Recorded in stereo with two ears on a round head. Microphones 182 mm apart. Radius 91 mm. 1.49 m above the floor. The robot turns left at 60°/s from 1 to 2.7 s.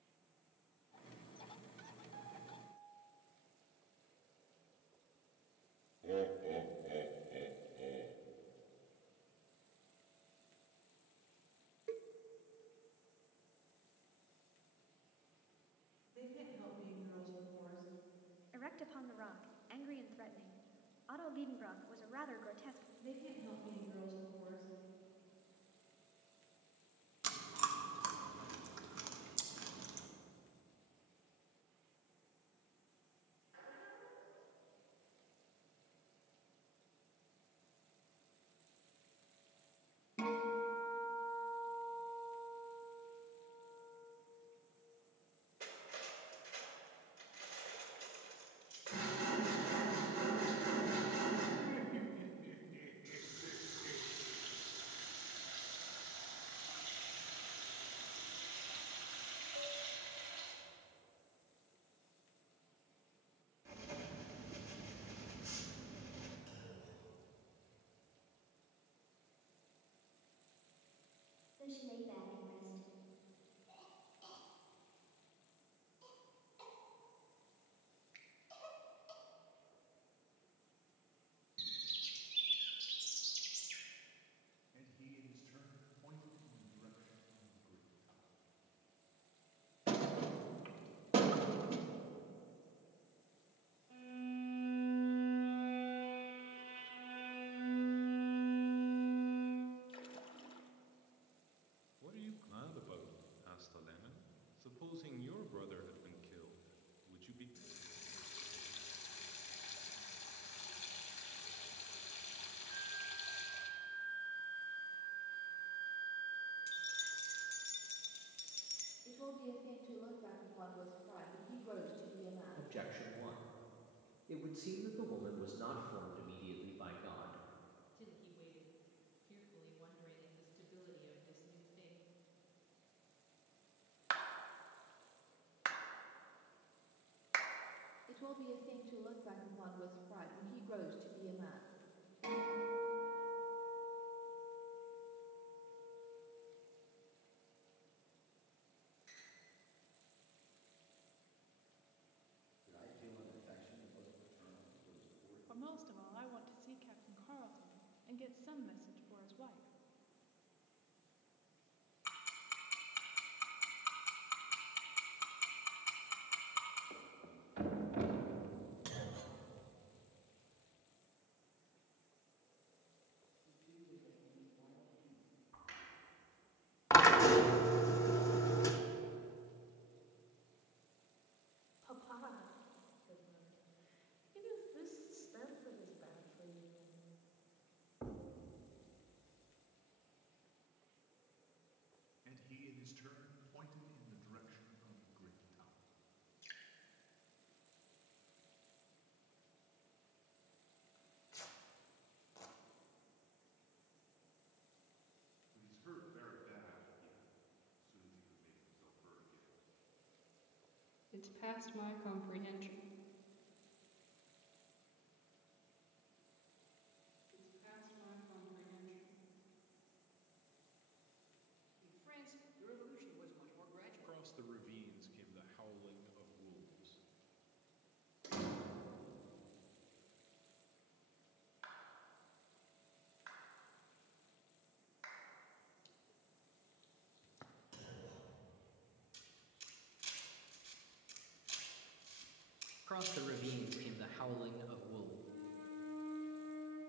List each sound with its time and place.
2.1 s a piano: 55° right, 3 m; by 2.7 s 90° right, 3 m
6.0 s laughter: 35° right (ahead or behind), 0.8 m
11.9 s a cowbell: 50° right (ahead or behind), 0.5 m
16.1 s a woman speaking: 65° right (ahead or behind), 5 m
18.5 s a woman speaking: 5° right (ahead or behind), 0.7 m
23.0 s a woman speaking: 50° right (ahead or behind), 3 m
27.2 s chewing: 65° right (ahead or behind), 1.1 m
33.5 s a squeak: 75° right (ahead or behind), 1.9 m
40.2 s a guitar: 15° left (ahead or behind), 2.5 m
45.6 s cutlery clinking: 45° right (ahead or behind), 2 m
48.9 s sawing: 50° right (ahead or behind), 3 m
51.6 s laughter: 40° right (ahead or behind), 1.3 m
53.0 s a running tap: 70° right (ahead or behind), 3 m
59.5 s dishes clattering: 60° right (ahead or behind), 1.3 m
63.6 s writing: 15° right (ahead or behind), 1.4 m
66.5 s a clunk: 35° right (ahead or behind), 4 m
71.6 s a woman speaking: 10° right (ahead or behind), 4 m
73.7 s a cough: 10° left (ahead or behind), 3.5 m
78.1 s a finger snap: 65° right (ahead or behind), 1.5 m
81.6 s a bird: 40° right (ahead or behind), 2.5 m
84.7 s a man speaking: 20° right (ahead or behind), 1.1 m
89.9 s a thud: 30° right (ahead or behind), 1.0 m
93.9 s a violin: 70° right (ahead or behind), 1.3 m
99.9 s a splash: 25° left (ahead or behind), 0.5 m
102.0 s a man speaking: 55° right (ahead or behind), 0.8 m
107.5 s a running tap: 35° left (ahead or behind), 0.9 m
112.7 s a flute: centre (ahead or behind), 2.5 m
116.7 s keys jangling: 30° left (ahead or behind), 1.0 m
119.0 s a woman speaking: 10° left (ahead or behind), 3.5 m
122.6 s a man speaking: 40° right (ahead or behind), 1.0 m
128.0 s a woman speaking: 10° left (ahead or behind), 2.5 m
134.1 s a clap: 45° right (ahead or behind), 1.0 m
138.1 s a woman speaking: 15° right (ahead or behind), 0.8 m
142.2 s a guitar: 45° right (ahead or behind), 4.5 m
149.1 s a clink: 55° right (ahead or behind), 3 m
152.7 s a man speaking: 30° right (ahead or behind), 3.5 m
155.5 s a woman speaking: 30° right (ahead or behind), 0.7 m
162.1 s ticking: 15° left (ahead or behind), 0.9 m
166.9 s a thud: 40° right (ahead or behind), 1.3 m
168.8 s a clunk: 65° right (ahead or behind), 0.9 m
173.4 s a man speaking: 25° right (ahead or behind), 3 m
175.5 s a crack: 65° right (ahead or behind), 3 m
176.9 s a drill: 15° left (ahead or behind), 0.7 m
181.8 s a woman speaking: centre (ahead or behind), 1.5 m
188.0 s a thud: 5° left (ahead or behind), 1.0 m
192.2 s a man speaking: 75° right (ahead or behind), 1.2 m
196.4 s dripping: 15° left (ahead or behind), 0.9 m
200.9 s tearing paper: 15° left (ahead or behind), 1.1 m
205.5 s a man speaking: 80° right, 2.5 m
211.1 s a woman speaking: 30° left (ahead or behind), 0.8 m
217.3 s a woman speaking: 35° right (ahead or behind), 4 m
221.8 s a man speaking: 40° right (ahead or behind), 1.4 m
224.0 s a man speaking: 45° right (ahead or behind), 0.8 m
228.2 s a door slam: 80° right, 3 m
231.6 s a clap: 65° right (ahead or behind), 3.5 m
235.8 s crushing: 15° left (ahead or behind), 0.7 m
237.7 s a clunk: 80° right, 3 m
239.1 s a camera shutter: 55° right (ahead or behind), 2.5 m
242.9 s a man speaking: 70° right (ahead or behind), 0.9 m
245.2 s a flute: 70° right (ahead or behind), 5 m